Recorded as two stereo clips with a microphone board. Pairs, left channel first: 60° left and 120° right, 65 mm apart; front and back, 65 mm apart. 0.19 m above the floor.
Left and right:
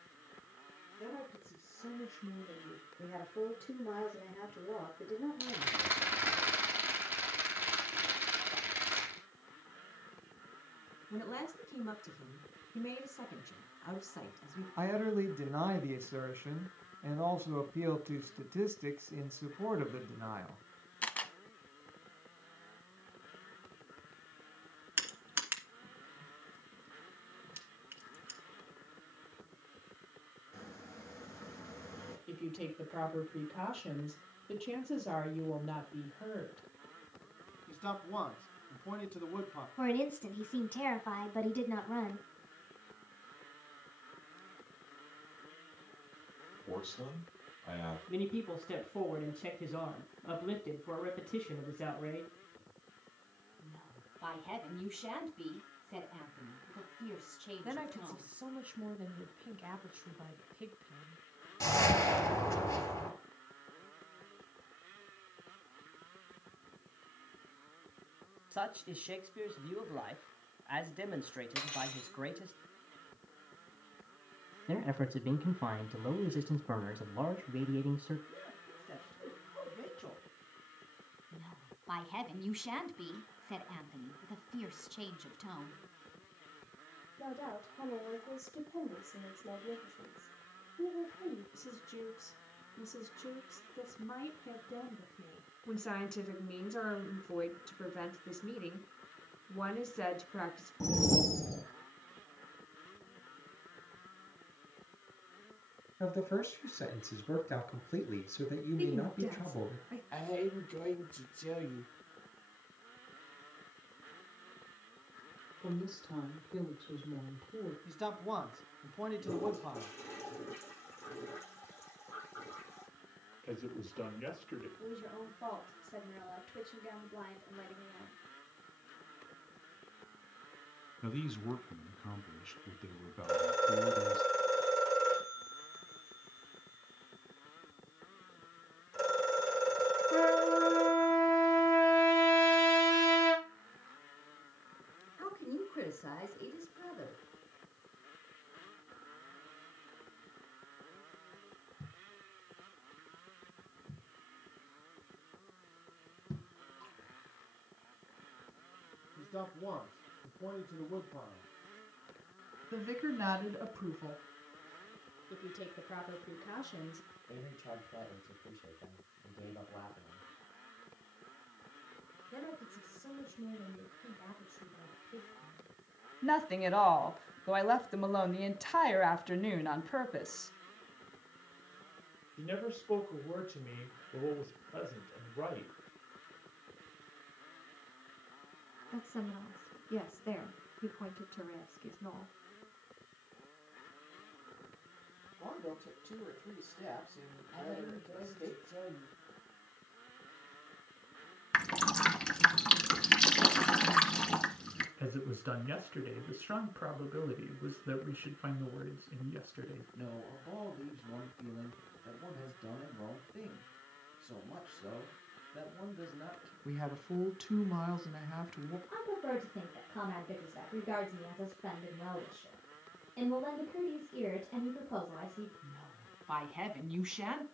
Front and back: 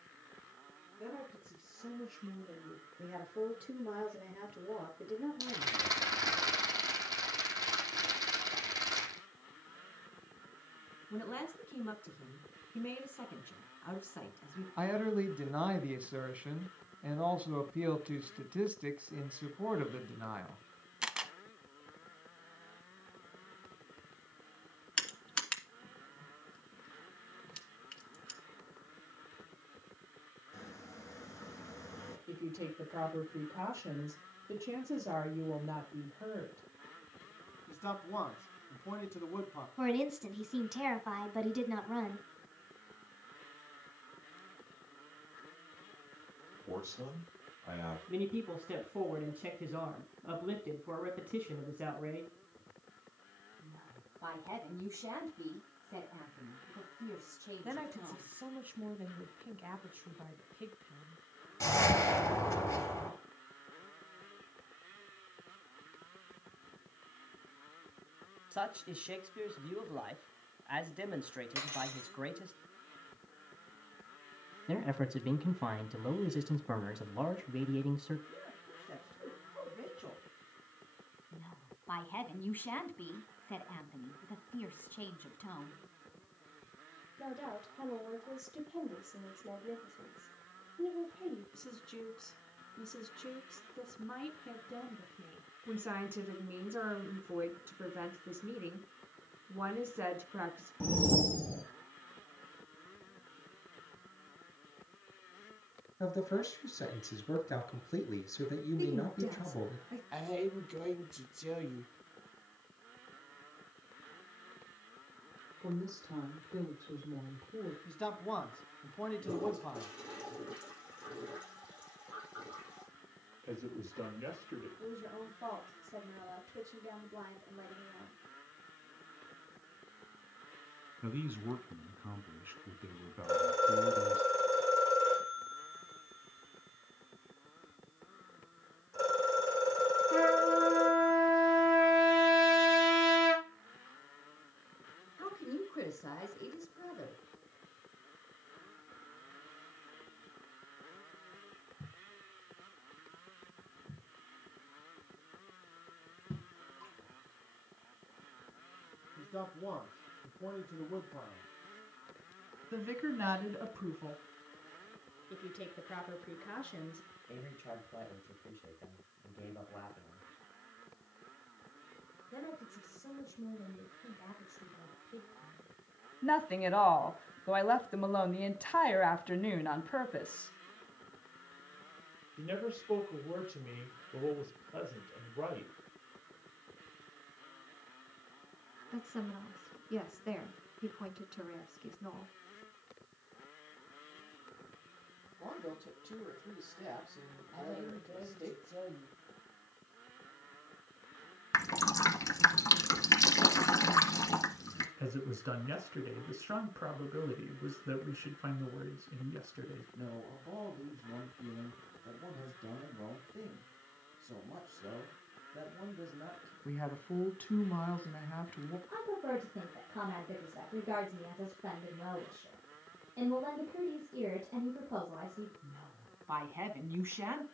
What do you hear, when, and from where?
1.0 s a woman speaking: 115° left, 4.5 m; by 2.9 s 75° left, 3.5 m
3.0 s a woman speaking: 115° left, 4.5 m
5.4 s a rattle: straight behind, 2.0 m
11.1 s a woman speaking: 50° left, 2 m
14.8 s a man speaking: 125° right, 1.3 m
21.0 s a camera shutter: 110° left, 0.6 m
25.0 s crushing: 75° right, 1.3 m
30.5 s a squeak: 30° left, 1.9 m
32.3 s a woman speaking: 140° left, 5 m
37.7 s a man speaking: 5° left, 1.8 m
39.8 s a woman speaking: 105° left, 1.8 m
46.7 s a man speaking: 135° left, 6 m
48.1 s a man speaking: 125° left, 1.7 m
53.6 s a woman speaking: 150° left, 6 m
57.6 s a woman speaking: 160° right, 1.6 m
61.6 s a whoosh: 35° left, 3.5 m
68.5 s a man speaking: 145° right, 1.1 m
71.5 s cutlery clinking: 135° left, 2.5 m
74.7 s a man speaking: 115° right, 1.0 m
78.3 s a man speaking: 125° left, 1.7 m
81.3 s a woman speaking: 40° right, 1.2 m
87.2 s a woman speaking: 100° left, 5 m
91.5 s a woman speaking: 80° left, 2 m
95.7 s a woman speaking: 135° left, 2 m
100.8 s a whoosh: 55° left, 1.9 m
106.0 s a man speaking: 20° left, 3 m
108.8 s a woman speaking: straight behind, 2.5 m
110.1 s a man speaking: 105° left, 1.9 m
115.6 s a woman speaking: 145° left, 6 m
117.8 s a man speaking: 50° right, 1.7 m
119.2 s a toilet flushing: 110° left, 6 m
123.4 s a man speaking: 145° left, 4 m
124.8 s a woman speaking: 150° left, 4.5 m
131.0 s a man speaking: 135° left, 1.4 m
133.2 s a phone ringing: 145° left, 7.5 m
140.1 s a trumpet: 95° left, 4 m
145.2 s a woman speaking: 20° left, 3 m
151.8 s a thud: 60° left, 2.5 m
156.8 s dripping: 130° left, 8 m
159.2 s a man speaking: 65° left, 2 m
162.7 s a woman speaking: 145° right, 2 m
165.3 s a woman speaking: 70° left, 2.5 m
167.3 s a man speaking: 60° left, 3.5 m
172.3 s a woman speaking: 20° left, 2.5 m
176.2 s a woman speaking: 15° right, 1.0 m
182.4 s a man speaking: 120° left, 3.5 m
188.9 s a woman speaking: 105° left, 1.7 m
195.4 s a man speaking: 120° left, 8 m
197.5 s a man speaking: 130° left, 8.5 m
201.5 s dripping: 15° right, 0.9 m
205.0 s a man speaking: 170° right, 2.5 m
209.9 s a man speaking: 160° left, 4 m
216.7 s a woman speaking: 45° right, 1.2 m
218.9 s a woman speaking: 135° left, 4 m
225.6 s a woman speaking: 165° left, 2.0 m